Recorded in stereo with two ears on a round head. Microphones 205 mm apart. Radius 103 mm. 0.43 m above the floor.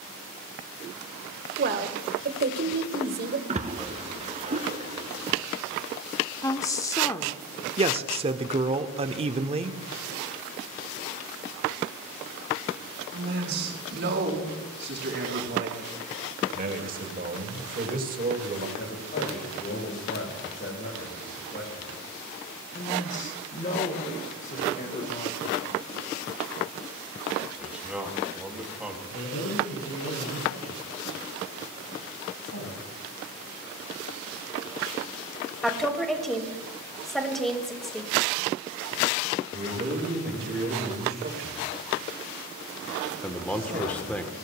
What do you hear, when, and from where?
1.6 s a woman speaking: 45° right (ahead or behind), 1.5 m
3.5 s a splash: 35° right (ahead or behind), 1.4 m
6.4 s a woman speaking: 15° left (ahead or behind), 0.7 m
7.8 s a man speaking: 25° right (ahead or behind), 0.8 m
13.1 s a man speaking: 55° right (ahead or behind), 5 m
16.5 s a man speaking: 40° right (ahead or behind), 2 m
18.8 s a man speaking: 45° left (ahead or behind), 9.5 m
22.7 s a man speaking: 35° left (ahead or behind), 1.8 m
27.6 s a man speaking: 5° right (ahead or behind), 2.5 m
29.1 s a man speaking: 80° left, 10 m
35.6 s a woman speaking: centre (ahead or behind), 2.5 m
39.5 s a man speaking: 40° right (ahead or behind), 5.5 m
43.2 s a man speaking: 5° left (ahead or behind), 1.3 m